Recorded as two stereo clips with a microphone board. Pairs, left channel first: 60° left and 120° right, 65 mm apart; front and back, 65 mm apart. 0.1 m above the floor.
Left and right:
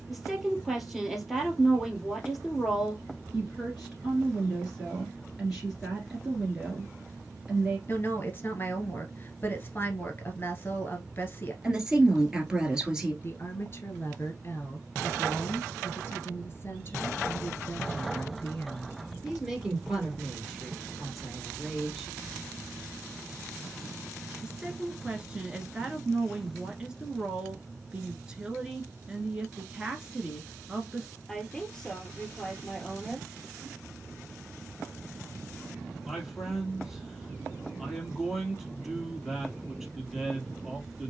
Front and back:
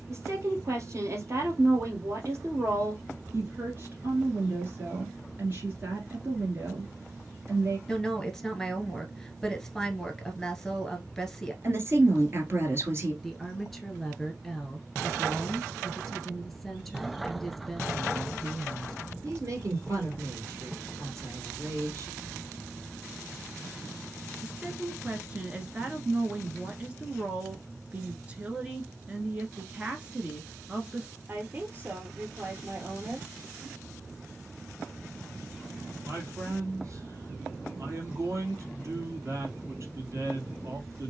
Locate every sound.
0.1 s a woman speaking: 150° left, 2 m
3.3 s a woman speaking: 155° left, 1.7 m
7.9 s a woman speaking: 75° left, 1.3 m
11.6 s a woman speaking: 165° left, 1.6 m
13.2 s a woman speaking: 85° left, 1.5 m
19.2 s a woman speaking: 155° left, 3 m
24.4 s a woman speaking: 170° right, 1.1 m
31.3 s a woman speaking: 140° left, 2.5 m
36.0 s a man speaking: 155° left, 2.5 m